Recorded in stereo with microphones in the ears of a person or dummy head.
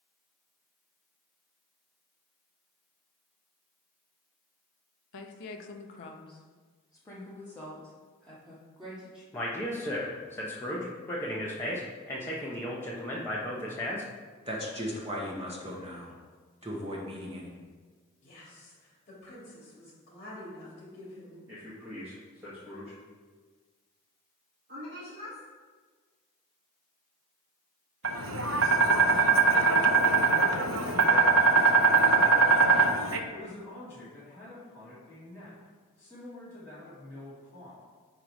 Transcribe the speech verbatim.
My dear sir, said Scrooge, quickening his pace, and taking the old gentleman by both his hands, That's just why you must go now, to avoid meeting any. if you please, said Scrooge. お願いします。It was an object that had upon it a neck, similar to that of milled cloth.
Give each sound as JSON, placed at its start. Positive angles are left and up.
{"t": 5.1, "sound": "a woman speaking", "side_deg": 75, "distance_m": 0.8}
{"t": 9.3, "sound": "a man speaking", "side_deg": 15, "distance_m": 1.2}
{"t": 14.5, "sound": "a man speaking", "side_deg": -25, "distance_m": 1.6}
{"t": 18.2, "sound": "a woman speaking", "side_deg": 40, "distance_m": 2.5}
{"t": 21.5, "sound": "a man speaking", "side_deg": -15, "distance_m": 1.5}
{"t": 24.7, "sound": "a woman speaking", "side_deg": -50, "distance_m": 1.7}
{"t": 28.0, "sound": "tapping", "side_deg": -70, "distance_m": 0.6}
{"t": 33.3, "sound": "a man speaking", "side_deg": 15, "distance_m": 2.5}